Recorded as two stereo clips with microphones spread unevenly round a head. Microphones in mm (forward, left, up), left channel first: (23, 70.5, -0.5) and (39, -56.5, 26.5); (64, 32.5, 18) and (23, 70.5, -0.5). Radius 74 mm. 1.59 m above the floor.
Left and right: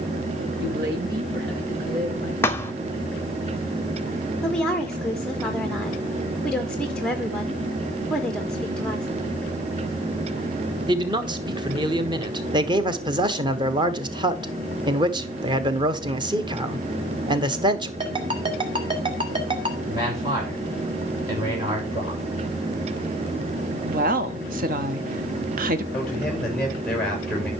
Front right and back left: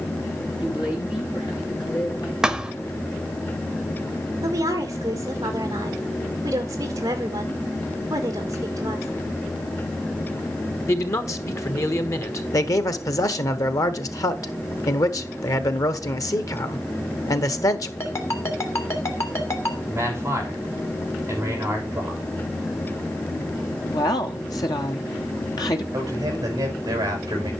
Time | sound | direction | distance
0.6 | a man speaking | 100° right | 2.5 m
2.4 | a thud | 20° left | 0.9 m
4.4 | a woman speaking | 175° right | 1.8 m
10.9 | a man speaking | 35° right | 1.3 m
12.5 | a man speaking | 25° right | 1.2 m
18.0 | a ringtone | 40° right | 2.0 m
19.9 | a man speaking | 150° right | 6 m
23.9 | a woman speaking | 65° right | 1.2 m
25.9 | a man speaking | 175° right | 6 m